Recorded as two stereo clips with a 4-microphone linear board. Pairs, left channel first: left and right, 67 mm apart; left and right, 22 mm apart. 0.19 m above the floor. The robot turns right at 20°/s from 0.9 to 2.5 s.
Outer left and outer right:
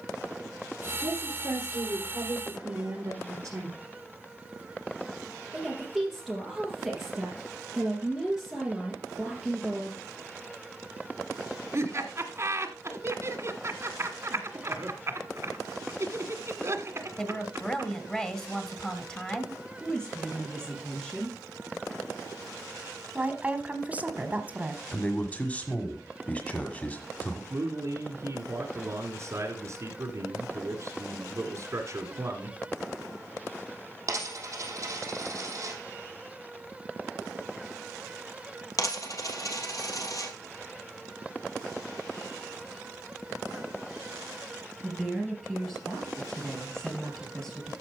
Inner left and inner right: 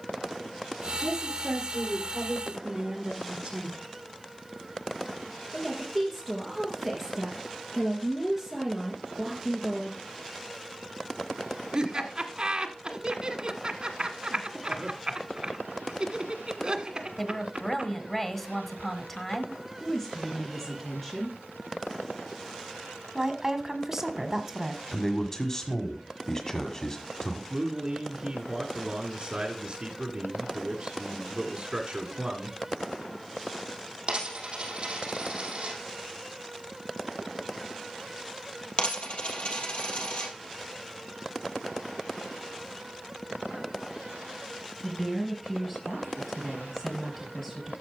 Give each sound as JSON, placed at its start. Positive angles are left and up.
{"t": 1.0, "sound": "a woman speaking", "side_deg": -20, "distance_m": 4.0}
{"t": 5.5, "sound": "a woman speaking", "side_deg": -10, "distance_m": 3.5}
{"t": 11.7, "sound": "laughter", "side_deg": -40, "distance_m": 1.8}
{"t": 17.2, "sound": "a woman speaking", "side_deg": 15, "distance_m": 1.6}
{"t": 19.8, "sound": "a woman speaking", "side_deg": 5, "distance_m": 3.0}
{"t": 23.1, "sound": "a woman speaking", "side_deg": -20, "distance_m": 1.0}
{"t": 24.9, "sound": "a man speaking", "side_deg": 20, "distance_m": 1.4}
{"t": 27.5, "sound": "a man speaking", "side_deg": -45, "distance_m": 2.0}
{"t": 34.1, "sound": "a dropped coin", "side_deg": -45, "distance_m": 3.5}
{"t": 38.8, "sound": "a dropped coin", "side_deg": 55, "distance_m": 2.5}
{"t": 44.8, "sound": "a woman speaking", "side_deg": 5, "distance_m": 4.0}